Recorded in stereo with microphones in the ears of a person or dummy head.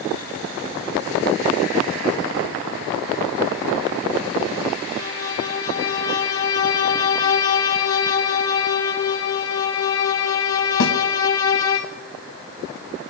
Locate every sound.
5.0 s a violin: 20° left (ahead or behind), 0.8 m
10.8 s a snare drum: 70° left (ahead or behind), 1.3 m